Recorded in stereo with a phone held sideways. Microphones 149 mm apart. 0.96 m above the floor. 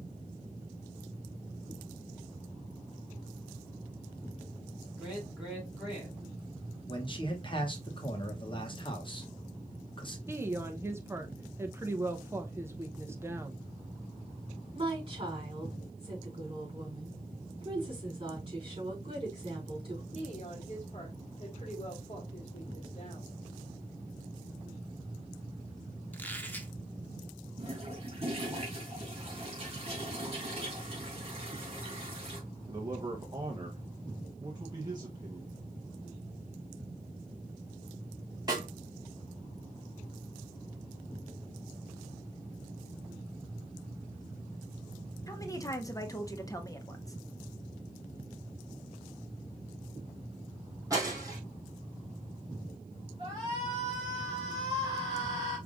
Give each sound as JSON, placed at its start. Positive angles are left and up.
{"t": 5.0, "sound": "a man speaking", "side_deg": -5, "distance_m": 3.0}
{"t": 6.9, "sound": "a man speaking", "side_deg": 35, "distance_m": 1.2}
{"t": 10.3, "sound": "a woman speaking", "side_deg": -15, "distance_m": 0.7}
{"t": 14.7, "sound": "a woman speaking", "side_deg": -35, "distance_m": 3.5}
{"t": 20.1, "sound": "a woman speaking", "side_deg": 40, "distance_m": 2.0}
{"t": 26.1, "sound": "a squeak", "side_deg": 10, "distance_m": 0.8}
{"t": 27.6, "sound": "a toilet flushing", "side_deg": -40, "distance_m": 3.0}
{"t": 32.7, "sound": "a man speaking", "side_deg": -30, "distance_m": 0.8}
{"t": 38.5, "sound": "a snare drum", "side_deg": -25, "distance_m": 2.0}
{"t": 45.3, "sound": "a woman speaking", "side_deg": 20, "distance_m": 0.7}
{"t": 50.9, "sound": "breaking glass", "side_deg": -20, "distance_m": 3.0}
{"t": 53.2, "sound": "a shout", "side_deg": -30, "distance_m": 3.0}